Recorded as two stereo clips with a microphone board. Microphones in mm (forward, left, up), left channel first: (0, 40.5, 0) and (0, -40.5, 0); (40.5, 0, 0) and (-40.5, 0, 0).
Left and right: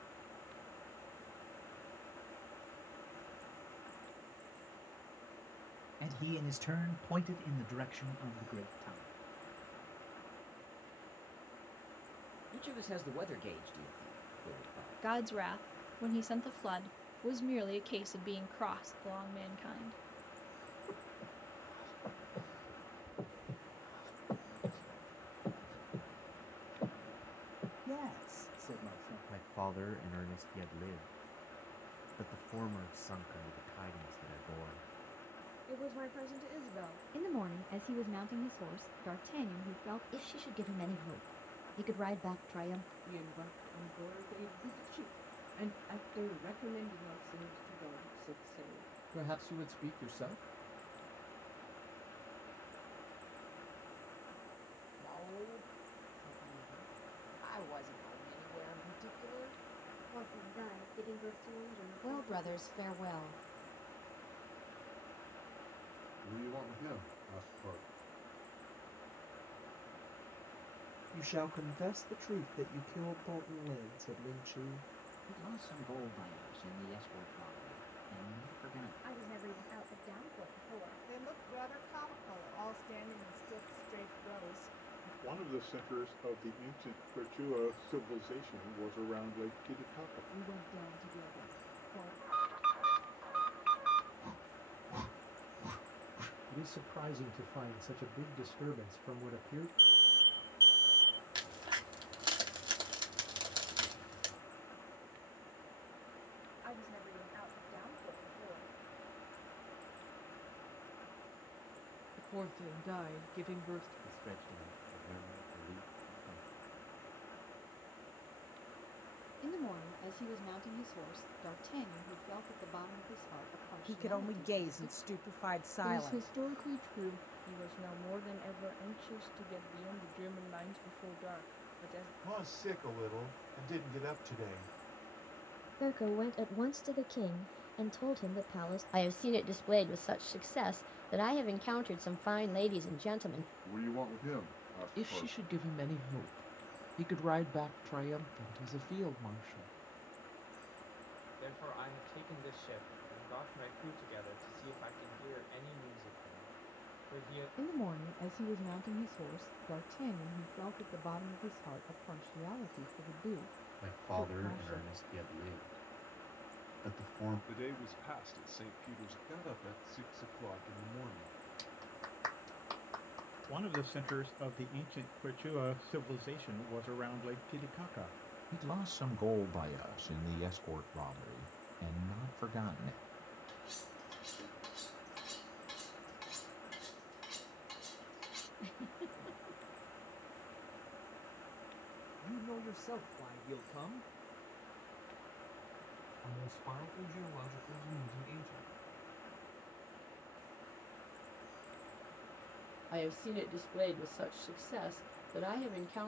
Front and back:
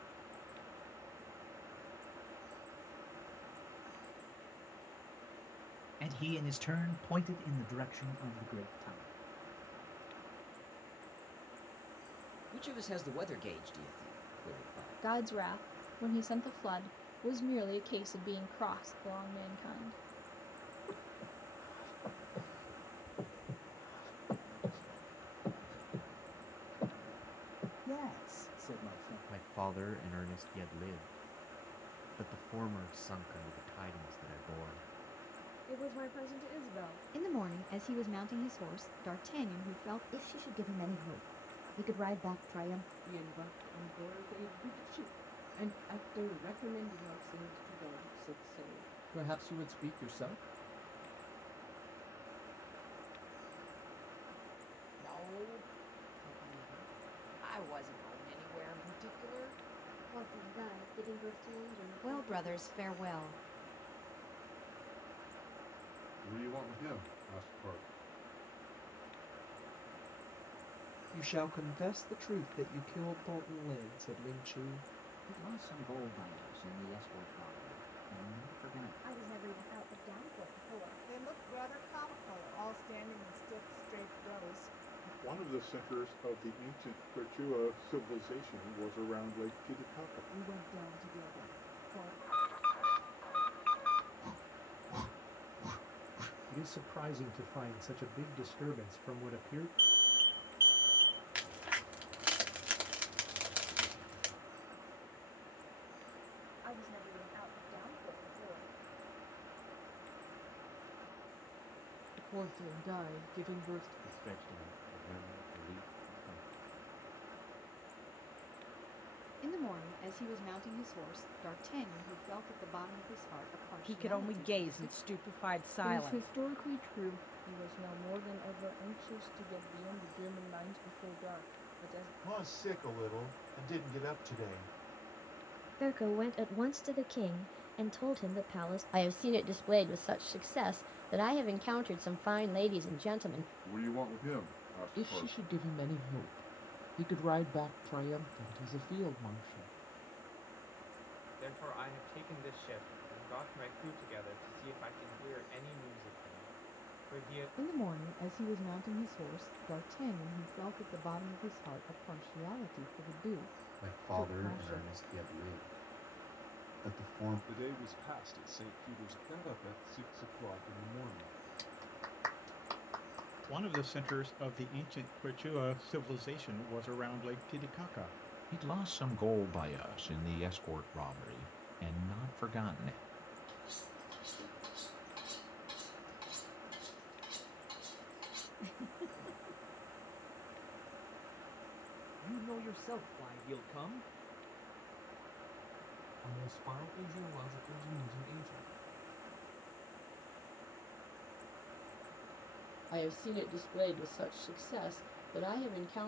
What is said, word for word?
And he, in his turn, pointed in the direction of the great tower. Which of us has the weather gauge, do you think? queried Bob. God's wrath, when he sent the flood, was merely a case of being cross along mankind. Yes, said my father. My father and Ernest yet lived, but the former sunk under the tidings that I bore. It was my present to Isabel. In the morning, as he was mounting his horse, D'Artagnan, who felt if she should give him any hope, he could ride back triumphant. He embarked on board a good ship, and after recommending ourselves to God, set sail. Perhaps you would speak yourself? No, I wasn't going anywhere in particular. Walter died, giving birth to London. Well, brothers, farewell. What do you want with him? asked Park. You shall confess the truth that you killed Thornton Lyne, said Ling Chu. He lost some gold miners in the escort robbery, and never forgot. I was never even out of Downport before. They looked rather comical, all standing in stiff, straight rows. One of the centers of the ancient Quichua civilization was around Lake Titicaca. We went down together. Park. It is surprising to find such a big disturbance from what appeared. I was never even out of Downport before. Thornton died, giving birth. He stretched out, a remnant, aloof, and comfortable. In the morning, as he was mounting his horse, D'Artagnan, who felt at the bottom of his heart a partiality, he could only gaze in stupefied silence. It was historically true. He was now more than ever anxious to get beyond the German lines before dark. But as I was sick a little and didn't get up today. Ferko went at once to the king and told him the palace. I have seen it displayed with such success that I have encountered some fine ladies and gentlemen. What do you want with him? asked If Park. She should give him any hope, he could ride back triumphant as a field marshal. Therefore I have taken this ship and brought my crew together to see if I can hear any news of him. For he had... In the morning, as he was mounting his horse, D'Artagnan, who felt at the bottom of his heart a partiality for the Duke, my father and Ernest yet lived, but the form... The day was passed at Saint Peter's. Got up at six o'clock in the morning. One of the centers of the ancient Quichua civilization was around Lake Titicaca. He'd lost some gold by us in the escort robbery, and not forgotten it. You know yourself why he'll come. A most powerful geological removing agent. I have seen it displayed with such success that I have encountered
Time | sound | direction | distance
6.0 | a man speaking | 95° right | 1.0 m
12.5 | a man speaking | 85° right | 0.8 m
15.0 | a woman speaking | 5° right | 0.6 m
20.9 | breathing | 45° left | 1.6 m
27.9 | a man speaking | 40° right | 1.3 m
29.3 | a man speaking | 70° left | 0.6 m
35.7 | a woman speaking | 35° right | 0.7 m
37.1 | a woman speaking | 75° right | 0.5 m
40.1 | a woman speaking | 165° right | 0.8 m
43.0 | a woman speaking | 140° right | 1.7 m
49.1 | a man speaking | 130° right | 0.7 m
55.0 | a woman speaking | 100° left | 0.8 m
60.0 | a woman speaking | 150° left | 2 m
62.0 | a woman speaking | 85° left | 0.7 m
66.2 | a man speaking | 95° right | 1.5 m
71.1 | a woman speaking | 65° right | 0.9 m
75.3 | a man speaking | 25° left | 1.2 m
79.0 | a woman speaking | 160° right | 1.1 m
81.1 | a woman speaking | 45° left | 0.8 m
85.2 | a man speaking | 35° right | 1.6 m
90.3 | a woman speaking | 110° left | 1.2 m
92.2 | an alarm | 40° right | 1.2 m
94.2 | a whoosh | 145° right | 1.4 m
96.5 | a man speaking | 105° right | 1.0 m
99.8 | an alarm | 130° right | 1.8 m
101.3 | a crack | 110° right | 1.2 m
106.6 | a woman speaking | 140° right | 1.7 m
112.2 | a woman speaking | 165° right | 0.7 m
114.0 | a man speaking | 55° right | 1.1 m
119.4 | a woman speaking | 80° left | 1.0 m
123.9 | a woman speaking | 65° left | 0.5 m
125.8 | a woman speaking | 65° right | 0.8 m
127.5 | a woman speaking | 165° right | 0.6 m
132.2 | a man speaking | 45° right | 1.9 m
135.8 | a woman speaking | 100° left | 0.6 m
138.9 | a woman speaking | 140° left | 0.5 m
143.7 | a man speaking | 50° left | 1.1 m
145.0 | a woman speaking | straight ahead | 0.9 m
151.4 | a man speaking | 65° left | 1.3 m
157.6 | a woman speaking | 40° left | 0.5 m
163.8 | a man speaking | 165° right | 1.8 m
167.5 | a man speaking | 165° left | 0.8 m
169.3 | a man speaking | straight ahead | 1.1 m
171.6 | a clap | 135° right | 2.5 m
173.5 | a man speaking | 95° right | 0.6 m
178.5 | a man speaking | 100° right | 0.7 m
183.5 | cutlery clinking | straight behind | 1.7 m
188.6 | a giggle | 155° left | 0.8 m
192.2 | a man speaking | 60° left | 0.9 m
196.2 | a man speaking | 155° left | 2 m
202.9 | a woman speaking | 20° right | 1.0 m